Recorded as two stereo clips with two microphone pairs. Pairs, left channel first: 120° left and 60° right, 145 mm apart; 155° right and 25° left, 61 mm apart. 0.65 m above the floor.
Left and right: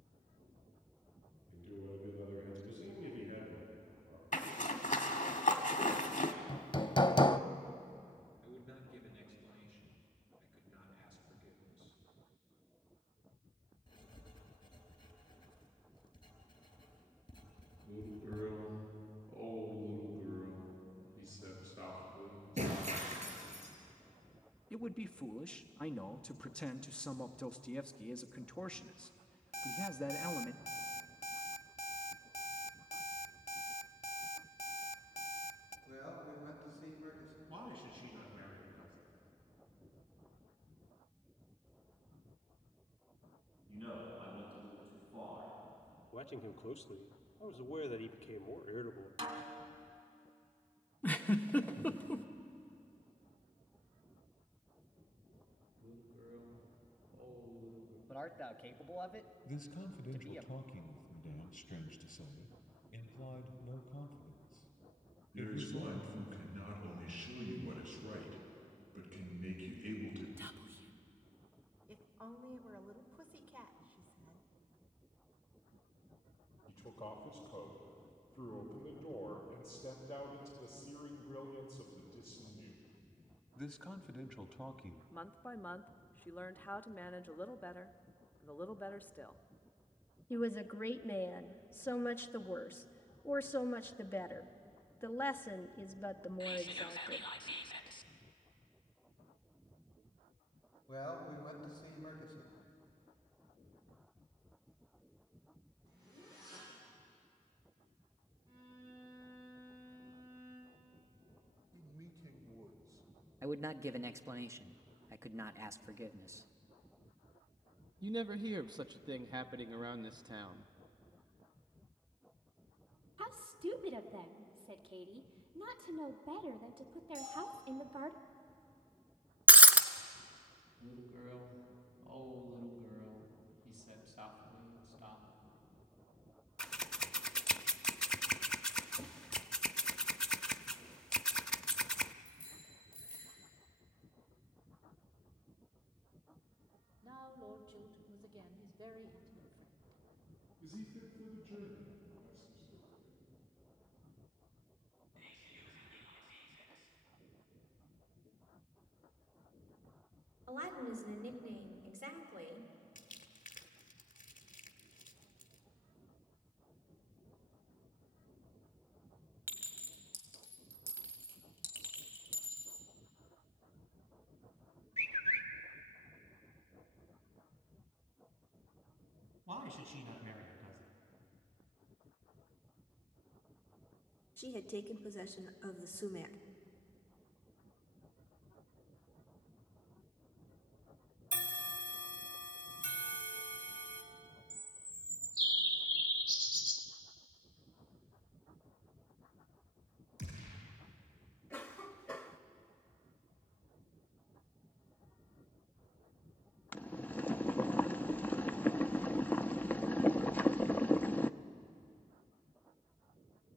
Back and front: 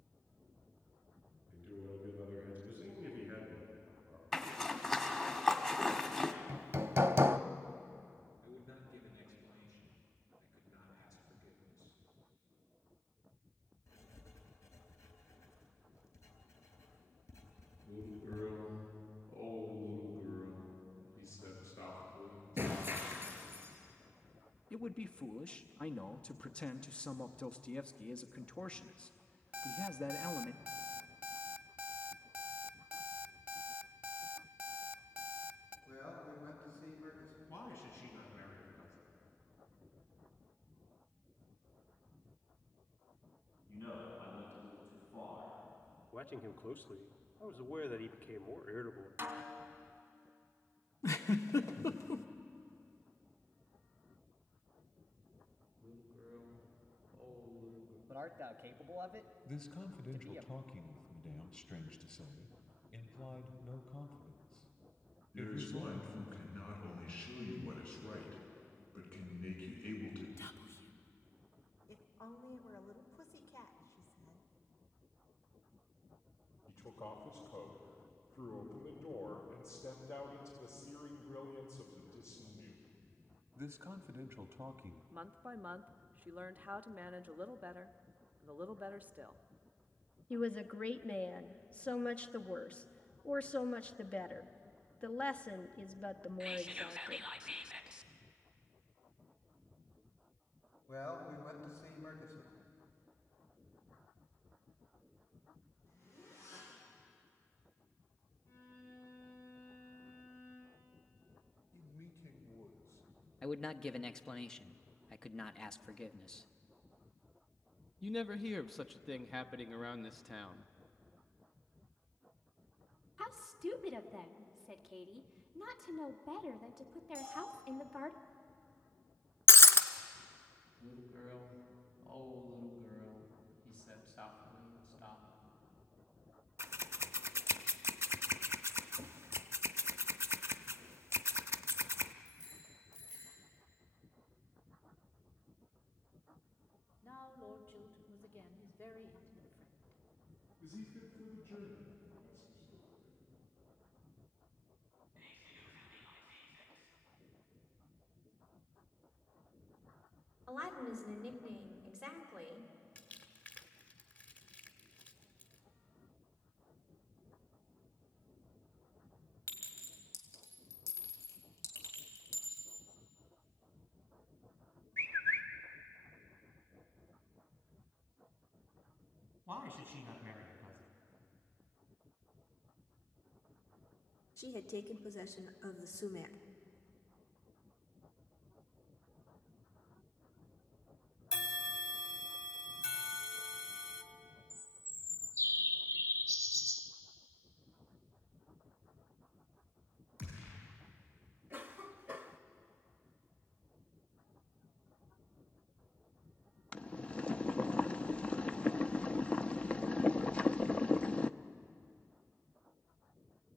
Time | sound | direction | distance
1.5 | a man speaking | 45° right | 9.5 m
4.3 | a zipper | 130° left | 1.7 m
6.5 | hammering | 65° left | 0.7 m
8.4 | a man speaking | 140° right | 9.5 m
13.9 | writing | straight behind | 4.5 m
17.9 | a man speaking | 125° right | 9.5 m
22.6 | breaking glass | 25° right | 4.5 m
24.7 | a man speaking | 170° right | 0.8 m
29.5 | an alarm clock | 85° left | 0.7 m
35.9 | a man speaking | 95° right | 8.5 m
37.5 | a man speaking | 110° right | 7 m
43.7 | a man speaking | 105° right | 7.5 m
46.1 | a man speaking | 150° left | 1.3 m
49.2 | a snare drum | 20° right | 2.5 m
51.0 | a giggle | 160° right | 0.9 m
55.8 | a man speaking | 50° right | 3 m
58.1 | a man speaking | 35° left | 0.9 m
59.5 | a man speaking | 135° left | 3 m
65.3 | a man speaking | 85° right | 6.5 m
70.4 | whispering | 130° right | 1.5 m
71.9 | a woman speaking | 135° right | 2 m
76.7 | a man speaking | 170° right | 3.5 m
83.5 | a man speaking | 20° left | 1.1 m
85.1 | a woman speaking | 50° left | 0.7 m
90.3 | a woman speaking | 175° left | 0.9 m
96.4 | whispering | 90° left | 1.1 m
100.9 | a man speaking | 175° left | 3 m
105.8 | a zipper | 120° right | 8 m
108.5 | a violin | 120° right | 6.5 m
111.7 | a man speaking | 125° right | 2.5 m
113.4 | a man speaking | 95° right | 0.7 m
118.0 | a man speaking | 65° right | 0.6 m
123.2 | a woman speaking | 55° right | 1.3 m
127.2 | a bell | 35° right | 8 m
129.5 | breaking glass | 135° right | 0.9 m
130.8 | a man speaking | 85° right | 4.5 m
136.6 | scissors | 35° left | 0.7 m
142.2 | a bicycle bell | 50° right | 10 m
147.0 | a woman speaking | 110° right | 1.9 m
150.6 | a man speaking | 105° right | 8 m
155.2 | whispering | 35° right | 5.5 m
160.5 | a woman speaking | 50° right | 3 m
162.9 | crumpling | 145° left | 1.4 m
169.5 | a clink | 135° right | 2 m
175.0 | a bird | 165° left | 1.2 m
179.5 | a man speaking | 30° right | 4 m
184.4 | a woman speaking | 165° right | 1.2 m
191.3 | a bell | 55° right | 2.5 m
194.5 | a bird | 5° right | 1.2 m
200.2 | a gunshot | 35° right | 6.5 m
201.5 | a cough | 50° left | 1.0 m
206.7 | boiling | 175° right | 0.5 m